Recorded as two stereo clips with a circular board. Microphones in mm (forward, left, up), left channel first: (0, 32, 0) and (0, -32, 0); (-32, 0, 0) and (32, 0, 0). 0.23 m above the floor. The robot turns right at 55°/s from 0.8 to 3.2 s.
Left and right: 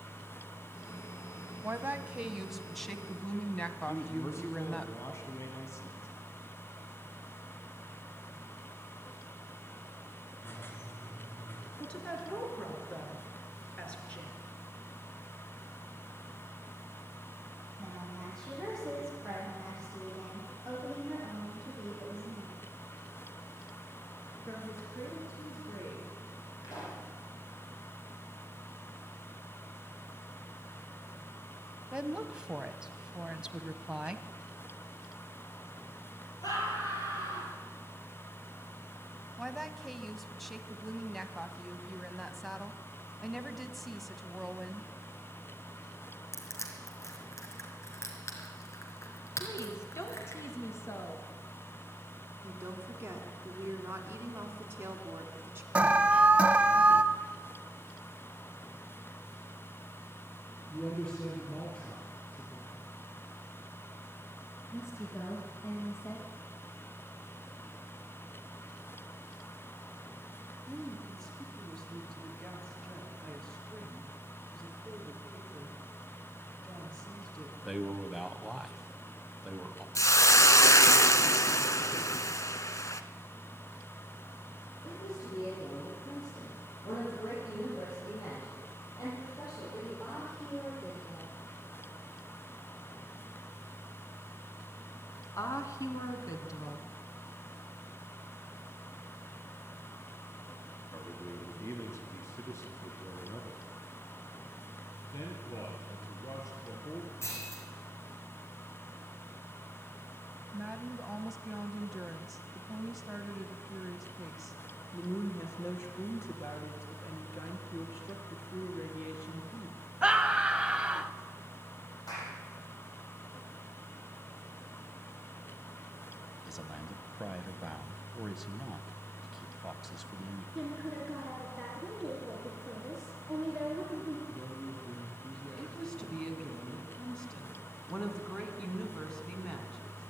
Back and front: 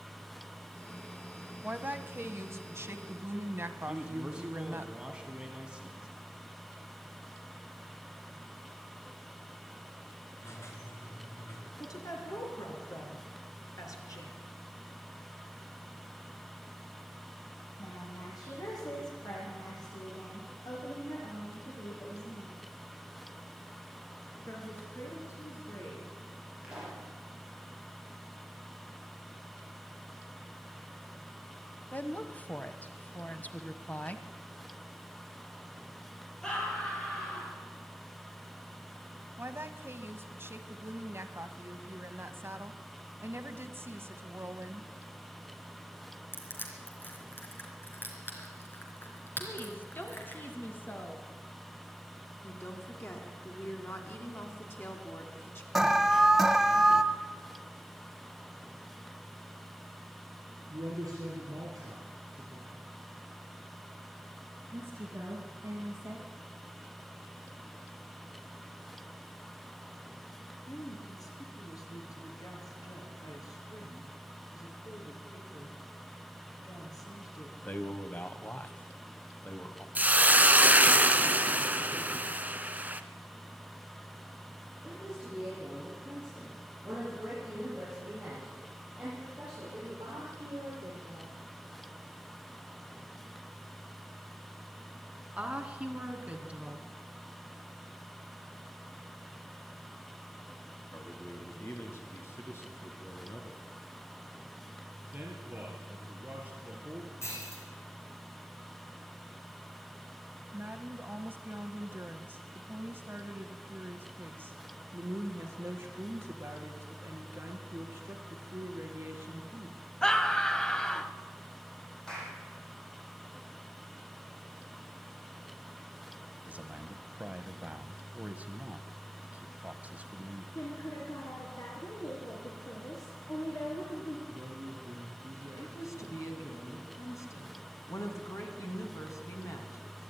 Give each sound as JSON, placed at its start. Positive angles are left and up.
{"t": 1.6, "sound": "a woman speaking", "azimuth_deg": -60, "distance_m": 1.2}
{"t": 3.9, "sound": "a man speaking", "azimuth_deg": 70, "distance_m": 2.5}
{"t": 10.4, "sound": "a squeak", "azimuth_deg": 140, "distance_m": 2.5}
{"t": 11.8, "sound": "a woman speaking", "azimuth_deg": 160, "distance_m": 3.5}
{"t": 17.8, "sound": "a woman speaking", "azimuth_deg": 170, "distance_m": 10.0}
{"t": 24.5, "sound": "a woman speaking", "azimuth_deg": 130, "distance_m": 4.0}
{"t": 26.6, "sound": "a pop", "azimuth_deg": 75, "distance_m": 8.0}
{"t": 31.9, "sound": "a woman speaking", "azimuth_deg": -150, "distance_m": 1.2}
{"t": 36.4, "sound": "a scream", "azimuth_deg": 100, "distance_m": 5.0}
{"t": 39.4, "sound": "a woman speaking", "azimuth_deg": 0, "distance_m": 1.3}
{"t": 46.3, "sound": "crushing", "azimuth_deg": 125, "distance_m": 3.5}
{"t": 49.4, "sound": "a woman speaking", "azimuth_deg": 125, "distance_m": 1.8}
{"t": 52.4, "sound": "a woman speaking", "azimuth_deg": -135, "distance_m": 3.0}
{"t": 55.8, "sound": "an alarm", "azimuth_deg": -85, "distance_m": 0.9}
{"t": 60.7, "sound": "a man speaking", "azimuth_deg": 20, "distance_m": 7.0}
{"t": 64.7, "sound": "a woman speaking", "azimuth_deg": 50, "distance_m": 5.5}
{"t": 70.7, "sound": "a woman speaking", "azimuth_deg": 170, "distance_m": 5.0}
{"t": 77.7, "sound": "a man speaking", "azimuth_deg": -170, "distance_m": 1.2}
{"t": 80.0, "sound": "a hiss", "azimuth_deg": 60, "distance_m": 1.0}
{"t": 84.8, "sound": "a woman speaking", "azimuth_deg": 75, "distance_m": 9.0}
{"t": 90.0, "sound": "a woman speaking", "azimuth_deg": 20, "distance_m": 3.5}
{"t": 95.4, "sound": "a woman speaking", "azimuth_deg": 65, "distance_m": 2.5}
{"t": 100.9, "sound": "a man speaking", "azimuth_deg": 130, "distance_m": 3.0}
{"t": 105.1, "sound": "a man speaking", "azimuth_deg": 60, "distance_m": 4.0}
{"t": 107.2, "sound": "breaking glass", "azimuth_deg": 135, "distance_m": 5.0}
{"t": 110.5, "sound": "a woman speaking", "azimuth_deg": -10, "distance_m": 1.0}
{"t": 114.9, "sound": "a woman speaking", "azimuth_deg": 50, "distance_m": 3.5}
{"t": 120.0, "sound": "a scream", "azimuth_deg": -125, "distance_m": 0.9}
{"t": 122.1, "sound": "a clap", "azimuth_deg": 100, "distance_m": 7.0}
{"t": 126.5, "sound": "a man speaking", "azimuth_deg": -15, "distance_m": 1.0}
{"t": 130.6, "sound": "a woman speaking", "azimuth_deg": 180, "distance_m": 3.5}
{"t": 134.3, "sound": "a man speaking", "azimuth_deg": 20, "distance_m": 7.5}
{"t": 135.6, "sound": "a woman speaking", "azimuth_deg": 165, "distance_m": 2.5}